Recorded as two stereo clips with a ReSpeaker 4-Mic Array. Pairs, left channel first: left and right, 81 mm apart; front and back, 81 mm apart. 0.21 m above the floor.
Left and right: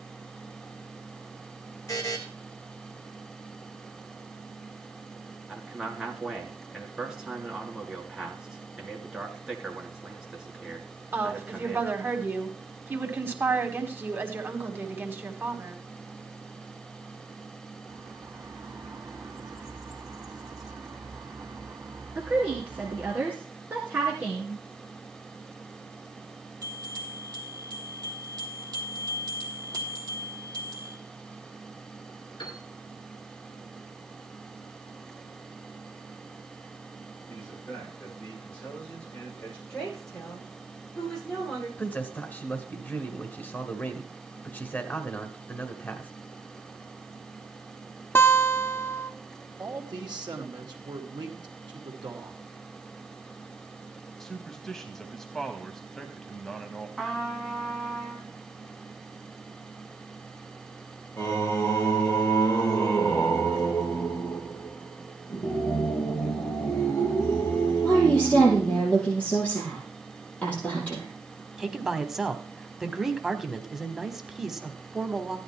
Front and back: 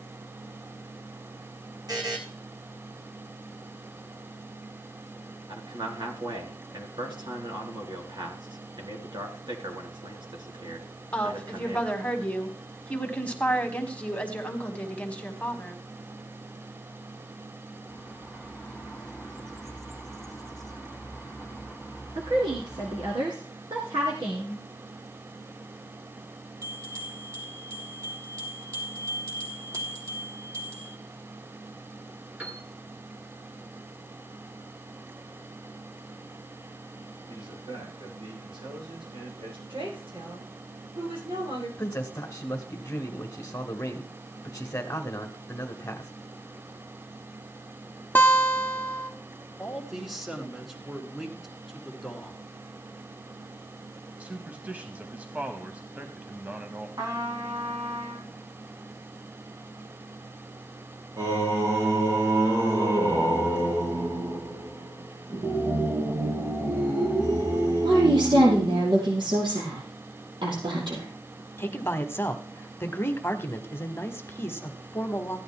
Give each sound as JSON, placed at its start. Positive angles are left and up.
{"t": 1.9, "sound": "a buzzer", "azimuth_deg": 140, "distance_m": 3.0}
{"t": 5.5, "sound": "a man speaking", "azimuth_deg": -170, "distance_m": 3.0}
{"t": 11.1, "sound": "a woman speaking", "azimuth_deg": -60, "distance_m": 1.8}
{"t": 17.9, "sound": "a bird", "azimuth_deg": -85, "distance_m": 2.5}
{"t": 22.1, "sound": "a woman speaking", "azimuth_deg": -155, "distance_m": 2.5}
{"t": 26.6, "sound": "a bell", "azimuth_deg": -130, "distance_m": 3.0}
{"t": 32.4, "sound": "a piano", "azimuth_deg": 105, "distance_m": 2.5}
{"t": 37.3, "sound": "a man speaking", "azimuth_deg": 165, "distance_m": 9.5}
{"t": 39.7, "sound": "a woman speaking", "azimuth_deg": 170, "distance_m": 9.5}
{"t": 41.8, "sound": "a man speaking", "azimuth_deg": 40, "distance_m": 1.3}
{"t": 48.1, "sound": "a guitar", "azimuth_deg": 50, "distance_m": 0.9}
{"t": 49.6, "sound": "a man speaking", "azimuth_deg": -90, "distance_m": 2.5}
{"t": 54.2, "sound": "a man speaking", "azimuth_deg": 165, "distance_m": 1.1}
{"t": 57.0, "sound": "a trumpet", "azimuth_deg": 180, "distance_m": 2.0}
{"t": 61.2, "sound": "singing", "azimuth_deg": 145, "distance_m": 3.0}
{"t": 67.8, "sound": "a woman speaking", "azimuth_deg": 160, "distance_m": 6.0}
{"t": 71.6, "sound": "a man speaking", "azimuth_deg": -10, "distance_m": 1.2}